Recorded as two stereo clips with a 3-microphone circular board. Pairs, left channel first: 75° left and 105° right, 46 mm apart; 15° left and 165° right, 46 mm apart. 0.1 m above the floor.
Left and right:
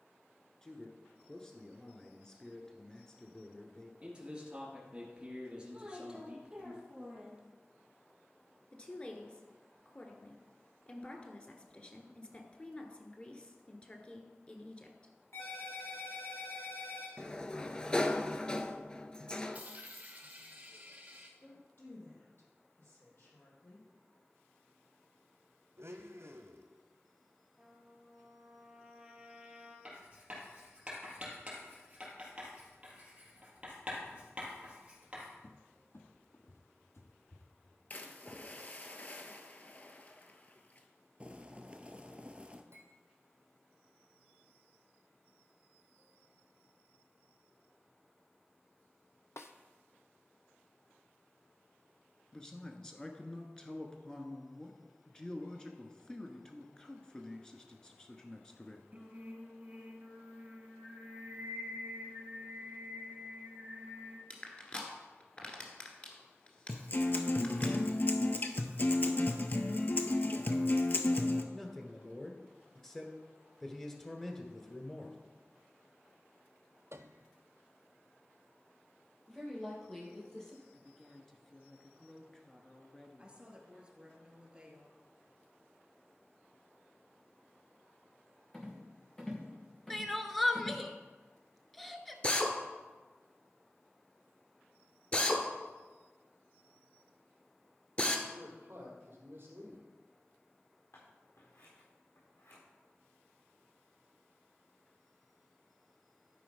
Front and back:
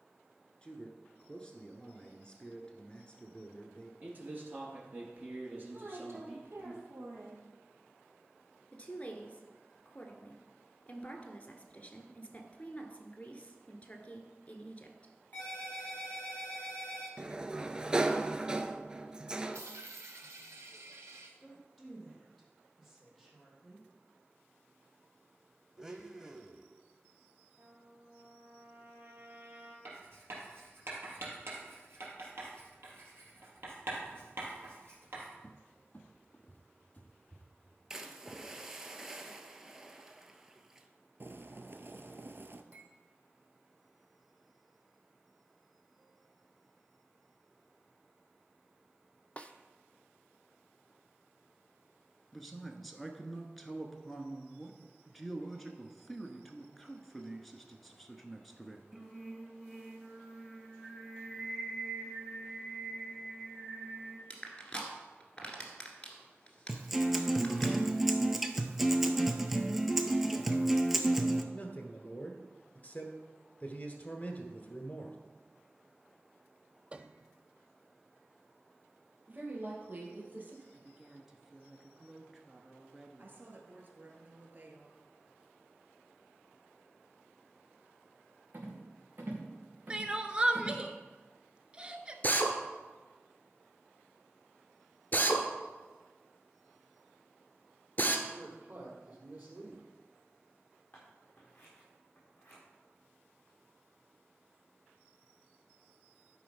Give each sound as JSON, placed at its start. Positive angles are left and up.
{"t": 0.6, "sound": "a man speaking", "azimuth_deg": 30, "distance_m": 1.3}
{"t": 4.0, "sound": "a man speaking", "azimuth_deg": -165, "distance_m": 2.0}
{"t": 5.7, "sound": "a woman speaking", "azimuth_deg": 180, "distance_m": 2.5}
{"t": 8.7, "sound": "a woman speaking", "azimuth_deg": 35, "distance_m": 1.3}
{"t": 15.3, "sound": "a ringtone", "azimuth_deg": 70, "distance_m": 5.0}
{"t": 17.2, "sound": "a sliding door", "azimuth_deg": 135, "distance_m": 0.5}
{"t": 19.5, "sound": "a dropped coin", "azimuth_deg": -165, "distance_m": 1.7}
{"t": 21.4, "sound": "a woman speaking", "azimuth_deg": 105, "distance_m": 4.0}
{"t": 25.8, "sound": "a blender", "azimuth_deg": -90, "distance_m": 1.1}
{"t": 27.6, "sound": "a trumpet", "azimuth_deg": 175, "distance_m": 2.0}
{"t": 29.9, "sound": "writing", "azimuth_deg": -165, "distance_m": 3.0}
{"t": 35.4, "sound": "a cupboard door", "azimuth_deg": 65, "distance_m": 1.2}
{"t": 37.9, "sound": "a splash", "azimuth_deg": 120, "distance_m": 0.9}
{"t": 41.2, "sound": "boiling", "azimuth_deg": -165, "distance_m": 0.7}
{"t": 42.7, "sound": "cutlery clinking", "azimuth_deg": -120, "distance_m": 1.9}
{"t": 49.4, "sound": "a snare drum", "azimuth_deg": 80, "distance_m": 0.7}
{"t": 52.3, "sound": "a man speaking", "azimuth_deg": 105, "distance_m": 1.1}
{"t": 58.9, "sound": "singing", "azimuth_deg": -85, "distance_m": 1.7}
{"t": 64.3, "sound": "crushing", "azimuth_deg": 60, "distance_m": 1.7}
{"t": 66.7, "sound": "a guitar", "azimuth_deg": 110, "distance_m": 0.8}
{"t": 71.5, "sound": "a man speaking", "azimuth_deg": 10, "distance_m": 1.2}
{"t": 76.9, "sound": "a piano", "azimuth_deg": -100, "distance_m": 0.5}
{"t": 79.3, "sound": "a woman speaking", "azimuth_deg": 150, "distance_m": 3.0}
{"t": 80.7, "sound": "a woman speaking", "azimuth_deg": 135, "distance_m": 1.2}
{"t": 83.2, "sound": "a woman speaking", "azimuth_deg": -165, "distance_m": 2.0}
{"t": 88.5, "sound": "a rattle", "azimuth_deg": 150, "distance_m": 2.5}
{"t": 89.9, "sound": "crying", "azimuth_deg": 160, "distance_m": 0.7}
{"t": 92.2, "sound": "a drill", "azimuth_deg": 30, "distance_m": 1.1}
{"t": 98.3, "sound": "a man speaking", "azimuth_deg": -130, "distance_m": 3.0}
{"t": 100.9, "sound": "scissors", "azimuth_deg": 70, "distance_m": 4.5}